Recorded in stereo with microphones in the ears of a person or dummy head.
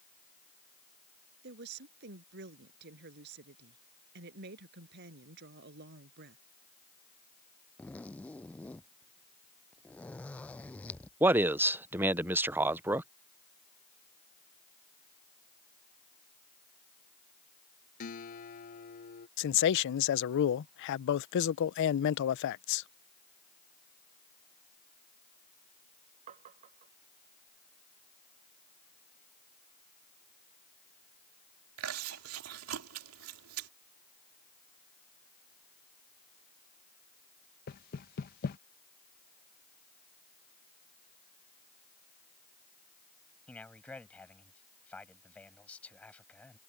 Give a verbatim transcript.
There was something brilliant in her lucidity, and it made her companion draw a long breath. What is? Demanded Mister Hosbrook. Sensations, as a rule, have both physical and mental effects. He now regretted having invited the Vandals to Africa and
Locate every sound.
1.4 s a woman speaking: 60° right (ahead or behind)
7.8 s a zipper: 10° left (ahead or behind)
11.2 s a man speaking: 10° right (ahead or behind)
18.0 s a guitar: 45° left (ahead or behind)
19.4 s a man speaking: 65° left (ahead or behind)
26.3 s tapping: 40° right (ahead or behind)
31.8 s chewing: 85° right
37.7 s knocking: 50° left (ahead or behind)
43.5 s a man speaking: 5° left (ahead or behind)